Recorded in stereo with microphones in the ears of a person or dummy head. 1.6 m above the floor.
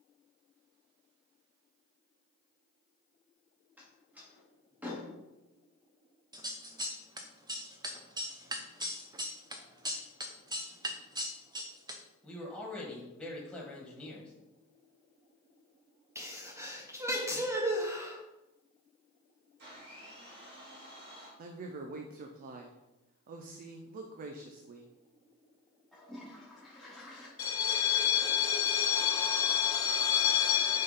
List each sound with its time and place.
3.8 s a door slam: 10° right (ahead or behind), 1.7 m
6.3 s scissors: 25° right (ahead or behind), 0.6 m
12.2 s a man speaking: centre (ahead or behind), 1.3 m
16.1 s a sneeze: 15° right (ahead or behind), 1.2 m
19.6 s a blender: 65° right (ahead or behind), 3 m
21.4 s a man speaking: 50° right (ahead or behind), 0.5 m
25.9 s a toilet flushing: centre (ahead or behind), 1.8 m
27.4 s a bell: 20° left (ahead or behind), 0.5 m